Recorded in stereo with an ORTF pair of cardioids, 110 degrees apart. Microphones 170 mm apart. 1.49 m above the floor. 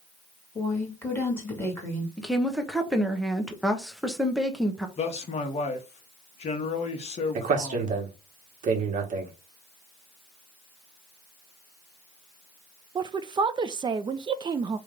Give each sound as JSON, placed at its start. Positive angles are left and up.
{"t": 0.6, "sound": "a woman speaking", "azimuth_deg": 15, "distance_m": 2.5}
{"t": 2.2, "sound": "a woman speaking", "azimuth_deg": 0, "distance_m": 1.2}
{"t": 5.0, "sound": "a man speaking", "azimuth_deg": 40, "distance_m": 1.3}
{"t": 7.3, "sound": "a man speaking", "azimuth_deg": -50, "distance_m": 1.6}
{"t": 12.9, "sound": "a woman speaking", "azimuth_deg": -30, "distance_m": 0.6}